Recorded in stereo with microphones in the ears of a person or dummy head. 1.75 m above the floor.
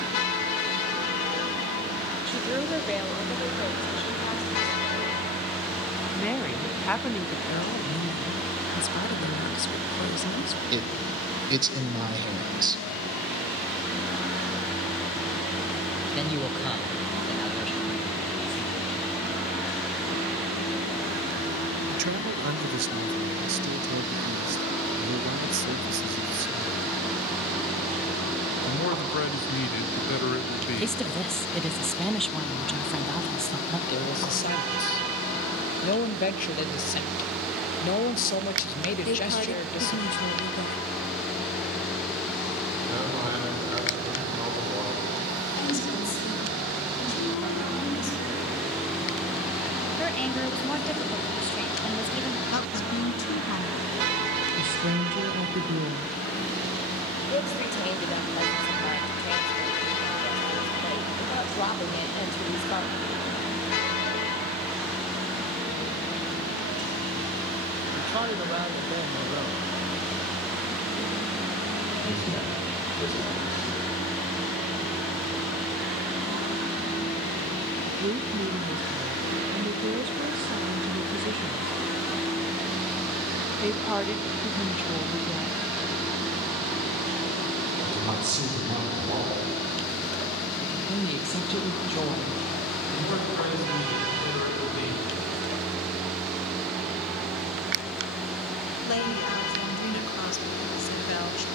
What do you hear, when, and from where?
2.3 s a woman speaking: 30° right (ahead or behind), 1.3 m; by 5.3 s 40° left (ahead or behind), 4 m
6.1 s a woman speaking: 5° left (ahead or behind), 0.8 m
7.5 s a woman speaking: 50° left (ahead or behind), 0.8 m
10.7 s a man speaking: 20° right (ahead or behind), 1.2 m
16.1 s a man speaking: 5° left (ahead or behind), 1.4 m
21.9 s a man speaking: 55° right (ahead or behind), 0.6 m
28.7 s a man speaking: 55° left (ahead or behind), 0.6 m
30.8 s a woman speaking: centre (ahead or behind), 0.7 m
33.9 s a man speaking: 45° left (ahead or behind), 0.7 m
39.0 s a woman speaking: 50° left (ahead or behind), 1.0 m
42.9 s a man speaking: 20° right (ahead or behind), 6.5 m
45.5 s a woman speaking: 70° left (ahead or behind), 7 m
50.0 s a woman speaking: 5° left (ahead or behind), 1.9 m
52.5 s a woman speaking: 85° left, 0.9 m
54.6 s a woman speaking: 45° right (ahead or behind), 0.7 m
57.3 s a woman speaking: 30° left (ahead or behind), 1.9 m
68.0 s a man speaking: 25° right (ahead or behind), 0.6 m
72.0 s a man speaking: 15° left (ahead or behind), 2.5 m
77.8 s a woman speaking: 25° right (ahead or behind), 0.6 m
83.6 s a woman speaking: 5° right (ahead or behind), 0.8 m
87.8 s a man speaking: 30° right (ahead or behind), 4 m
90.6 s a woman speaking: 30° left (ahead or behind), 2 m
92.9 s a man speaking: 75° left (ahead or behind), 5 m
98.8 s a woman speaking: 80° left, 1.8 m